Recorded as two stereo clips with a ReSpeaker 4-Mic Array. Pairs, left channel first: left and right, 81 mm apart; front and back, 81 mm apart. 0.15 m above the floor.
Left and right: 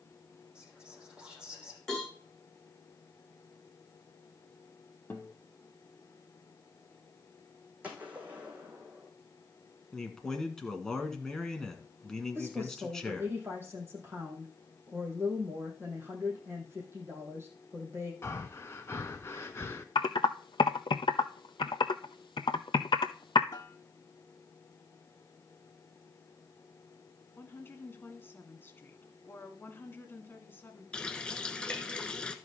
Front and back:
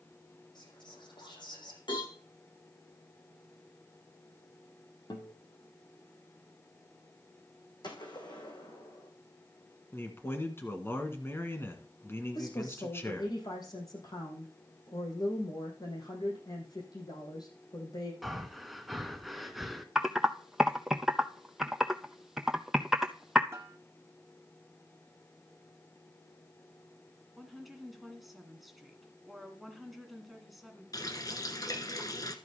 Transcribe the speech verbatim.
And he pointed to a large marionette leaning this against was sold a chair. For eighty-five cents a pound, or a little more than one hundred fifty dollars for the bag. one hundred twenty-seventh Street, or one hundred thirty-seventh Street.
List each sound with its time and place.
0.6 s whispering: 10° right, 6.5 m
1.9 s a cowbell: straight ahead, 8 m
5.1 s a guitar: 20° left, 2 m
7.8 s a gunshot: 20° right, 3.5 m
9.9 s a man speaking: 10° left, 1.7 m
12.3 s a woman speaking: 30° right, 5 m
18.2 s breathing: 90° left, 1.0 m
19.9 s typing on a keyboard: 95° left, 0.8 m
23.5 s a snare drum: 120° left, 1.7 m
27.4 s a woman speaking: 90° left, 1.8 m
30.9 s a running tap: 15° left, 1.2 m